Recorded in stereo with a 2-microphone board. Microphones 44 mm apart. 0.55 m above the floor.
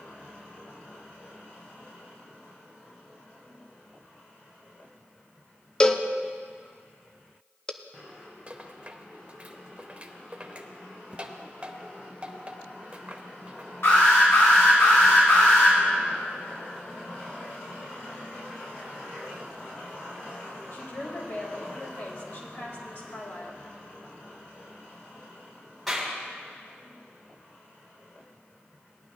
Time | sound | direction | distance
5.8 | a cowbell | 20° left (ahead or behind) | 0.5 m
8.5 | a rattle | 30° right (ahead or behind) | 0.8 m
13.8 | an alarm | 75° left (ahead or behind) | 5 m
20.7 | a woman speaking | 55° left (ahead or behind) | 3 m
25.9 | a clap | centre (ahead or behind) | 3 m